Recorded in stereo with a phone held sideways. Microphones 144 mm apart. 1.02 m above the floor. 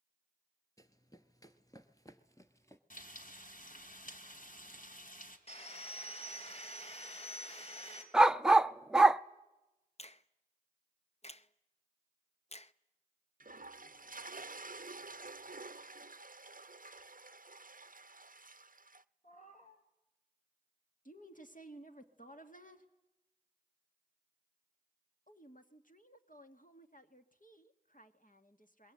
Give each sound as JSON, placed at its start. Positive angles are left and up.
{"t": 0.8, "sound": "running footsteps", "side_deg": 25, "distance_m": 1.1}
{"t": 2.9, "sound": "frying", "side_deg": 70, "distance_m": 2.0}
{"t": 5.5, "sound": "sawing", "side_deg": 45, "distance_m": 3.0}
{"t": 8.1, "sound": "a dog barking", "side_deg": -5, "distance_m": 0.5}
{"t": 10.0, "sound": "a finger snap", "side_deg": 45, "distance_m": 0.6}
{"t": 13.4, "sound": "a toilet flushing", "side_deg": -70, "distance_m": 0.5}
{"t": 19.2, "sound": "a cat meowing", "side_deg": 55, "distance_m": 3.5}
{"t": 21.1, "sound": "a woman speaking", "side_deg": 65, "distance_m": 1.7}
{"t": 25.3, "sound": "a woman speaking", "side_deg": 65, "distance_m": 1.4}